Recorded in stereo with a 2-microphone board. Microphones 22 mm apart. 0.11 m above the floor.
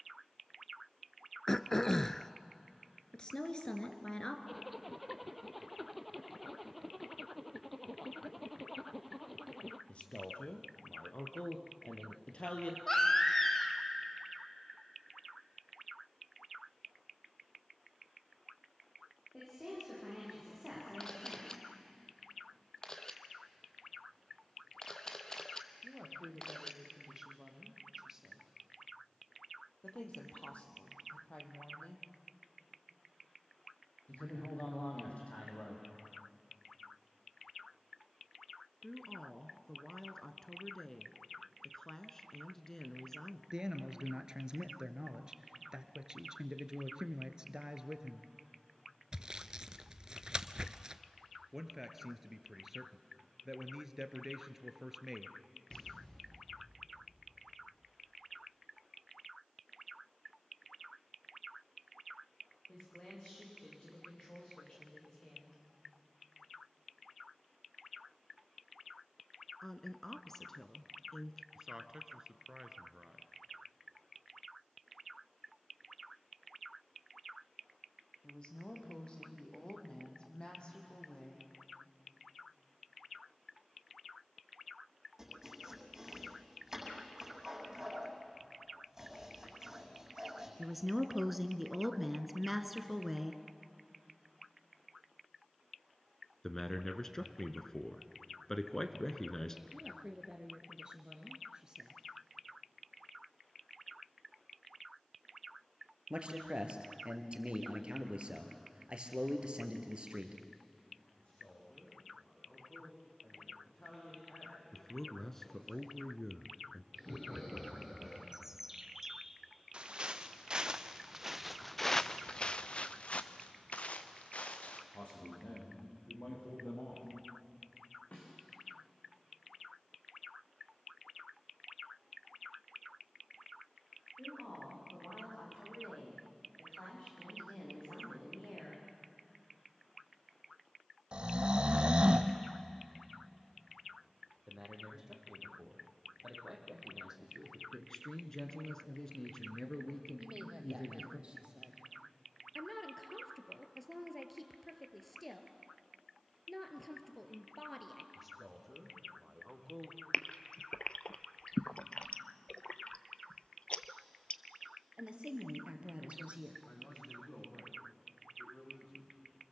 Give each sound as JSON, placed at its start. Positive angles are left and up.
{"t": 1.5, "sound": "throat clearing", "side_deg": 25, "distance_m": 0.5}
{"t": 3.1, "sound": "a woman speaking", "side_deg": 40, "distance_m": 1.9}
{"t": 4.5, "sound": "a zipper", "side_deg": -5, "distance_m": 1.0}
{"t": 9.9, "sound": "a man speaking", "side_deg": 60, "distance_m": 2.0}
{"t": 12.9, "sound": "a baby crying", "side_deg": 20, "distance_m": 1.9}
{"t": 19.3, "sound": "a woman speaking", "side_deg": 15, "distance_m": 8.0}
{"t": 21.0, "sound": "a camera shutter", "side_deg": 30, "distance_m": 1.0}
{"t": 25.8, "sound": "a woman speaking", "side_deg": -20, "distance_m": 4.0}
{"t": 29.8, "sound": "a woman speaking", "side_deg": 60, "distance_m": 3.5}
{"t": 34.1, "sound": "a man speaking", "side_deg": 75, "distance_m": 6.5}
{"t": 38.8, "sound": "a woman speaking", "side_deg": 25, "distance_m": 1.2}
{"t": 43.5, "sound": "a man speaking", "side_deg": -35, "distance_m": 1.5}
{"t": 49.1, "sound": "sawing", "side_deg": -35, "distance_m": 0.6}
{"t": 51.5, "sound": "a man speaking", "side_deg": -15, "distance_m": 1.5}
{"t": 55.7, "sound": "an explosion", "side_deg": 35, "distance_m": 4.0}
{"t": 62.7, "sound": "a woman speaking", "side_deg": 40, "distance_m": 9.5}
{"t": 69.6, "sound": "a woman speaking", "side_deg": 20, "distance_m": 1.1}
{"t": 71.5, "sound": "a man speaking", "side_deg": -25, "distance_m": 1.2}
{"t": 78.2, "sound": "a woman speaking", "side_deg": 45, "distance_m": 5.0}
{"t": 85.2, "sound": "chopping", "side_deg": -20, "distance_m": 6.5}
{"t": 90.6, "sound": "a woman speaking", "side_deg": -5, "distance_m": 1.3}
{"t": 96.4, "sound": "a man speaking", "side_deg": 25, "distance_m": 1.2}
{"t": 99.7, "sound": "a woman speaking", "side_deg": -35, "distance_m": 1.7}
{"t": 106.1, "sound": "a man speaking", "side_deg": -50, "distance_m": 2.5}
{"t": 111.2, "sound": "a man speaking", "side_deg": 80, "distance_m": 7.0}
{"t": 114.7, "sound": "a man speaking", "side_deg": 20, "distance_m": 1.1}
{"t": 116.9, "sound": "laughter", "side_deg": 15, "distance_m": 9.5}
{"t": 118.3, "sound": "a bird", "side_deg": -20, "distance_m": 0.8}
{"t": 119.7, "sound": "footsteps", "side_deg": -50, "distance_m": 1.9}
{"t": 124.9, "sound": "a man speaking", "side_deg": 80, "distance_m": 7.5}
{"t": 128.1, "sound": "a snare drum", "side_deg": 80, "distance_m": 7.0}
{"t": 134.2, "sound": "a woman speaking", "side_deg": 50, "distance_m": 10.0}
{"t": 141.1, "sound": "snoring", "side_deg": -50, "distance_m": 1.3}
{"t": 144.5, "sound": "a man speaking", "side_deg": -25, "distance_m": 4.5}
{"t": 147.7, "sound": "a man speaking", "side_deg": 25, "distance_m": 1.9}
{"t": 150.2, "sound": "a woman speaking", "side_deg": -45, "distance_m": 3.5}
{"t": 152.6, "sound": "a woman speaking", "side_deg": 5, "distance_m": 2.0}
{"t": 158.2, "sound": "a man speaking", "side_deg": 0, "distance_m": 4.5}
{"t": 160.1, "sound": "a gasp", "side_deg": 60, "distance_m": 0.6}
{"t": 165.0, "sound": "a woman speaking", "side_deg": -60, "distance_m": 3.0}
{"t": 166.7, "sound": "a man speaking", "side_deg": 65, "distance_m": 8.0}